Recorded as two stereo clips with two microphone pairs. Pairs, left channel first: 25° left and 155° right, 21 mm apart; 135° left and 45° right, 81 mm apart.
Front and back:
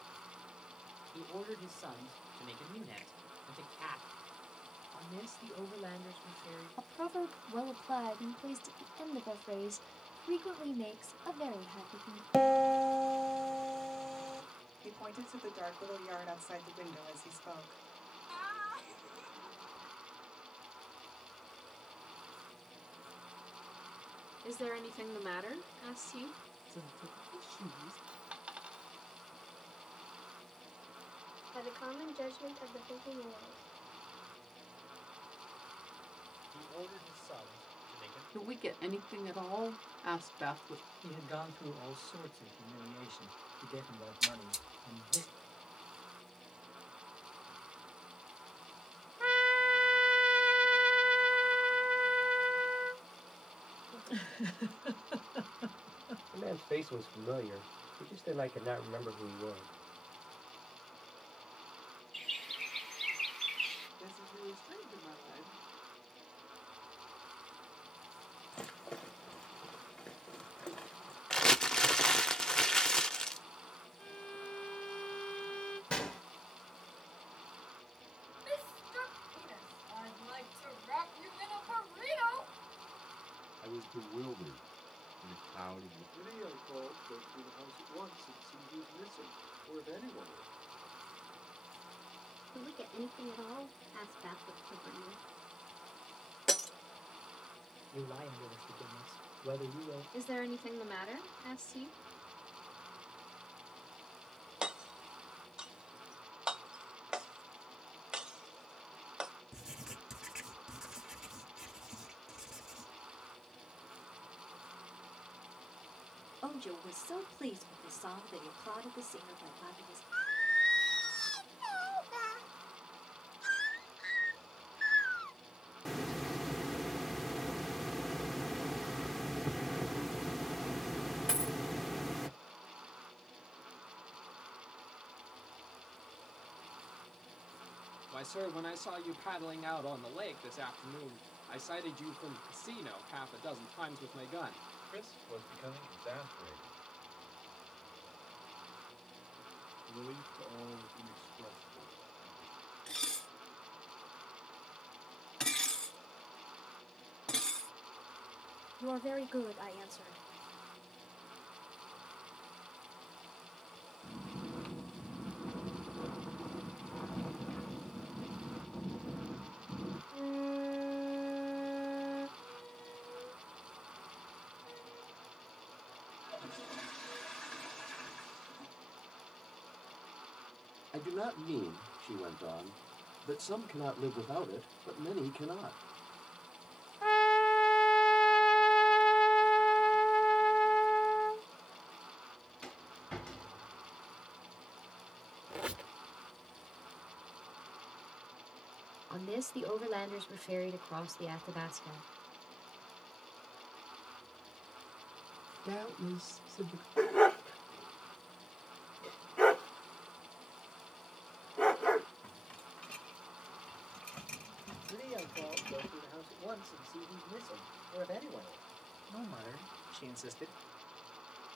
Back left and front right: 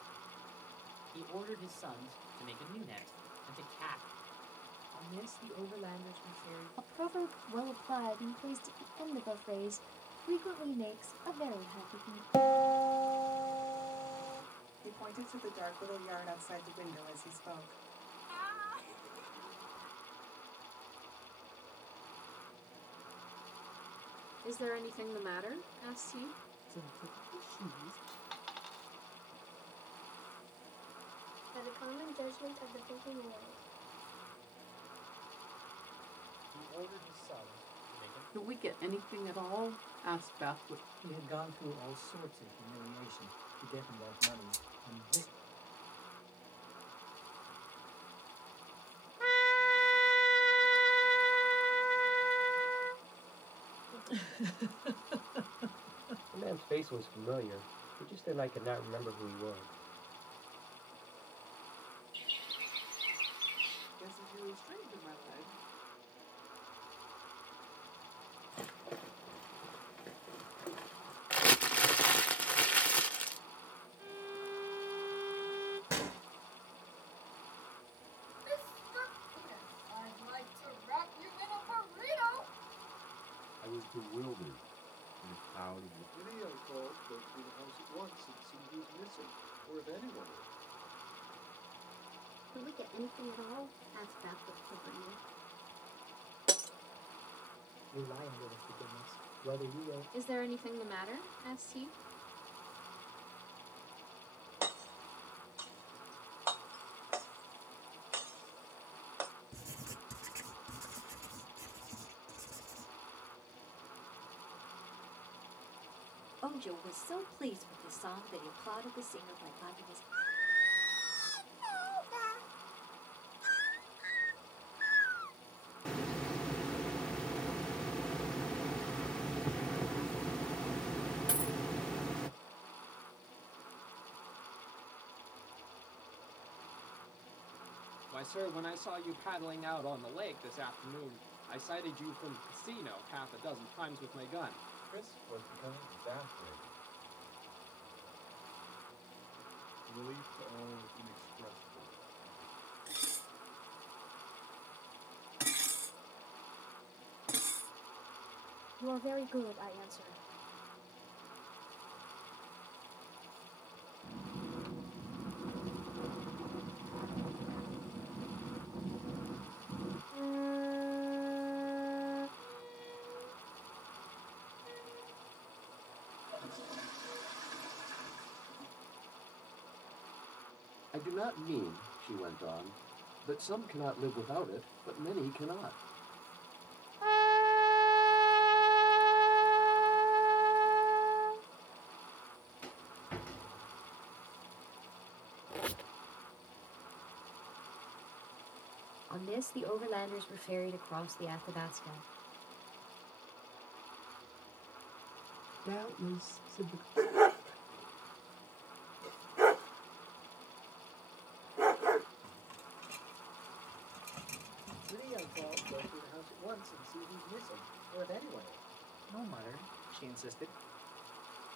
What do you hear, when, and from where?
1.1 s a man speaking: 135° right, 1.2 m
3.0 s a finger snap: 55° right, 1.6 m
4.9 s a woman speaking: 10° right, 1.8 m
6.8 s a woman speaking: 45° right, 0.9 m
12.3 s a piano: 100° left, 0.6 m
14.8 s a woman speaking: 85° right, 1.7 m
18.3 s laughter: 100° right, 0.9 m
24.4 s a woman speaking: 55° right, 1.5 m
26.7 s a woman speaking: 105° left, 1.2 m
28.1 s a dropped coin: 130° right, 0.6 m
31.5 s a woman speaking: 5° right, 1.8 m
36.5 s a man speaking: 50° right, 2 m
38.3 s a woman speaking: 15° right, 0.8 m
41.0 s a man speaking: 10° right, 1.9 m
44.2 s a splash: 80° right, 0.9 m
49.2 s a trumpet: 135° right, 0.8 m
53.9 s a giggle: 40° left, 1.3 m
56.3 s a man speaking: 110° right, 1.2 m
62.1 s a bird: 45° right, 0.9 m
64.0 s a woman speaking: 40° left, 1.1 m
68.5 s a rattle: 60° left, 0.7 m
71.3 s crumpling: 65° left, 0.6 m
74.0 s a violin: 10° left, 0.7 m
75.9 s a gunshot: 5° left, 1.2 m
78.5 s a shout: 70° right, 1.8 m
83.6 s a man speaking: 125° left, 0.8 m
86.1 s a man speaking: 50° left, 1.3 m
92.5 s a woman speaking: 20° right, 1.8 m
96.5 s breaking glass: 50° right, 1.1 m
97.9 s a man speaking: 45° right, 1.7 m
100.1 s a woman speaking: 30° left, 1.5 m
104.6 s hammering: 100° right, 0.7 m
109.5 s writing: 85° right, 1.1 m
116.4 s a woman speaking: 30° left, 1.3 m
120.1 s singing: 75° left, 0.6 m
125.8 s a hiss: 75° left, 0.8 m
131.3 s a dropped coin: 40° right, 1.7 m
138.1 s a man speaking: 5° left, 0.7 m
144.9 s a man speaking: 50° right, 2 m
149.9 s a man speaking: 20° right, 1.8 m
152.9 s dishes clattering: 5° right, 0.7 m
158.8 s a woman speaking: 55° right, 1.1 m
164.0 s snoring: straight ahead, 1.4 m
170.1 s a flute: 25° right, 1.1 m
172.4 s a squeak: 30° left, 1.2 m
176.2 s a toilet flushing: 15° right, 1.8 m
180.9 s a man speaking: 40° right, 1.3 m
187.0 s a trumpet: 15° right, 0.6 m
192.6 s a rattle: 65° left, 0.8 m
195.5 s a squeak: 155° right, 0.5 m
199.1 s a woman speaking: 130° left, 0.8 m
205.7 s a woman speaking: 105° left, 1.0 m
207.0 s a dog barking: 10° left, 1.0 m
212.2 s a rattle: 10° left, 0.8 m
214.9 s a man speaking: 55° right, 1.8 m
219.1 s a man speaking: 75° right, 0.8 m